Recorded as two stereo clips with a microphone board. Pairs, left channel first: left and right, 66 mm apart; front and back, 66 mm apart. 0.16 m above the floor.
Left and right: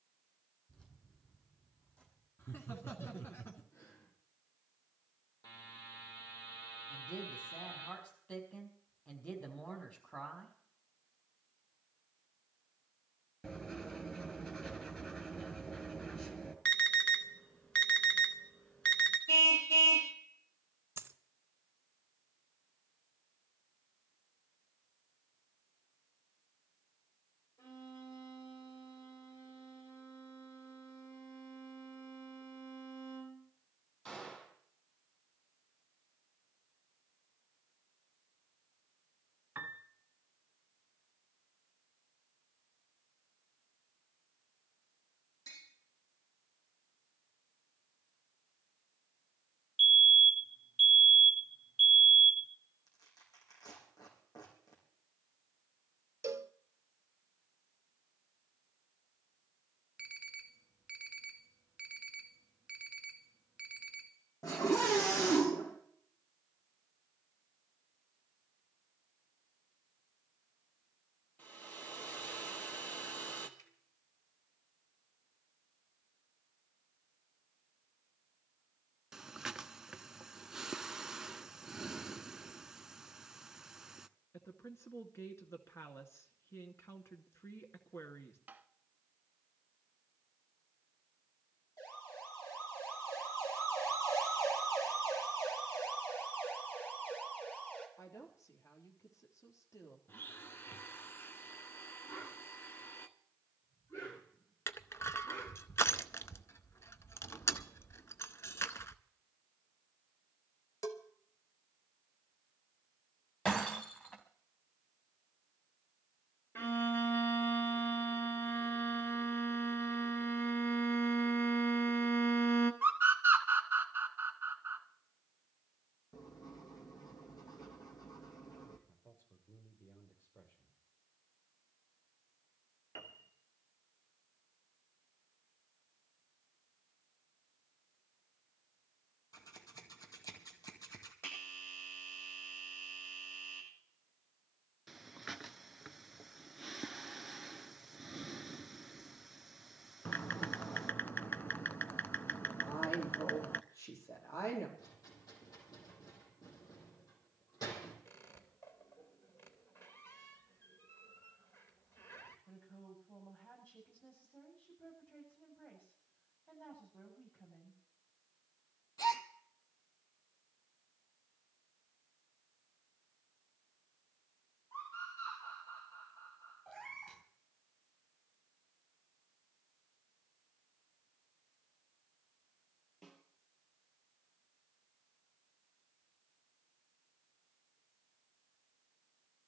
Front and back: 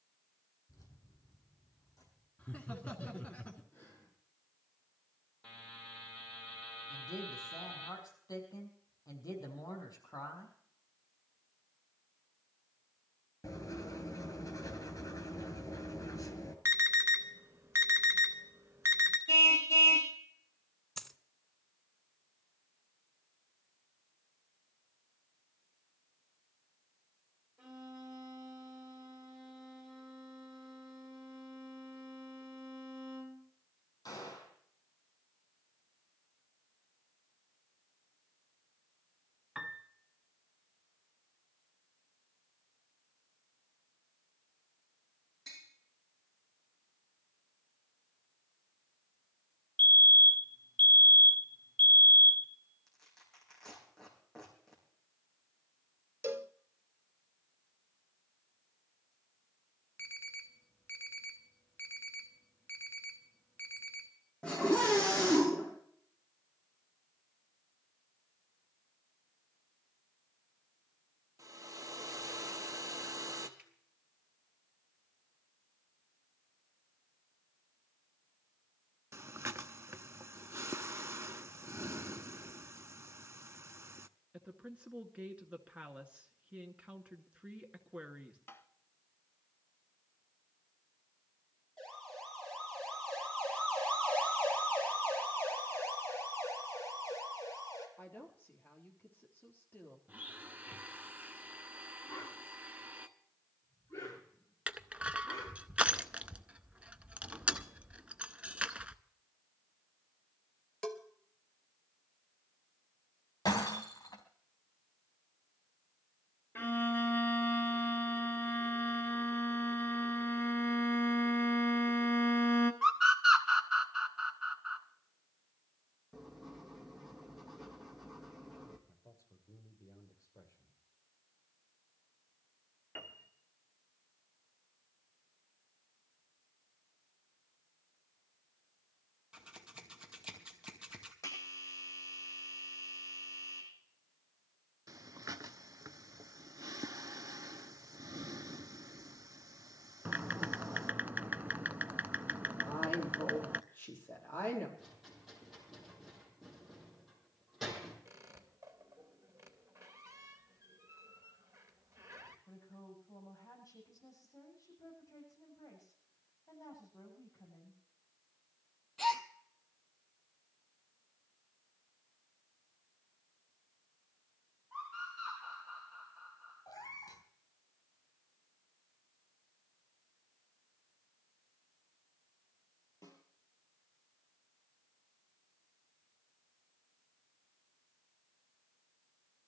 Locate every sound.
0.7 s keys jangling: 15° left, 5.5 m; by 2.3 s 25° left, 6.5 m
2.4 s laughter: 60° left, 2 m
3.7 s breathing: 55° left, 7 m
5.4 s a buzzer: 75° left, 5 m
6.9 s a man speaking: 20° left, 4.5 m
13.4 s writing: 10° left, 2 m
16.6 s an alarm: 155° left, 1.4 m
19.3 s a car horn: 45° left, 2 m
21.0 s a dropped coin: 80° right, 0.7 m
27.6 s a violin: 100° left, 5 m
34.0 s a gunshot: 20° left, 4.5 m
39.5 s a piano: 115° right, 1.2 m
45.5 s tapping: 85° left, 9.5 m
49.8 s a fire alarm: straight ahead, 2.5 m
52.9 s tearing paper: 85° left, 5 m
56.2 s a cowbell: 125° right, 0.6 m
60.0 s an alarm: 20° right, 1.6 m
64.4 s a scream: 75° left, 6.5 m
71.4 s a hair dryer: 150° left, 1.4 m
73.6 s a finger snap: 115° left, 3 m
79.1 s breathing: 170° right, 0.5 m
84.3 s a woman speaking: 115° left, 2 m
88.5 s tapping: 35° right, 0.9 m
91.8 s a siren: 80° left, 6 m; by 97.9 s 25° left, 3.5 m
98.0 s a woman speaking: 55° left, 3.5 m
100.1 s a blender: 125° left, 0.9 m
102.1 s a whoosh: 50° left, 7 m
104.7 s crushing: 115° left, 0.6 m
110.8 s a bell: 75° left, 1.4 m
113.5 s breaking glass: 15° left, 3 m
116.5 s a violin: 45° left, 1.1 m
122.8 s a scream: 115° right, 1.5 m
126.1 s writing: 95° left, 2.5 m
128.9 s a man speaking: 35° left, 4 m
132.9 s a piano: 60° left, 1.8 m
139.3 s scissors: 105° left, 2.0 m
141.2 s a bell: 35° left, 9 m
144.9 s breathing: 175° right, 0.7 m
150.1 s typing on a keyboard: 130° left, 0.5 m
152.6 s a woman speaking: 55° left, 5.5 m
154.8 s a rattle: 95° left, 6 m
158.1 s a squeak: 135° left, 2.5 m
162.5 s a woman speaking: 25° left, 7.5 m
169.0 s a gasp: 85° left, 1.6 m
174.7 s a scream: 105° left, 4.5 m
176.7 s a cat meowing: 10° left, 2 m
183.0 s a snare drum: 10° left, 4 m